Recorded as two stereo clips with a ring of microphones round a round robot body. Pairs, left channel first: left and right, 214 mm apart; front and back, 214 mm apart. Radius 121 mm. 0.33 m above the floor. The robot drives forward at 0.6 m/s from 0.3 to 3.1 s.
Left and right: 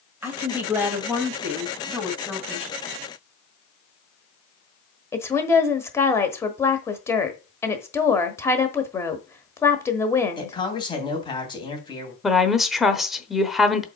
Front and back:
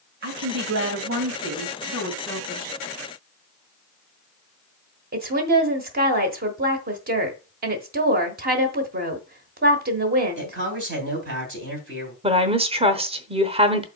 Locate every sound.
0.2 s a woman speaking: 170° right, 2 m; by 2.8 s 175° right, 3.5 m
5.1 s a woman speaking: 165° left, 1.2 m
10.4 s a man speaking: 155° left, 2.5 m
12.2 s a woman speaking: 175° right, 0.9 m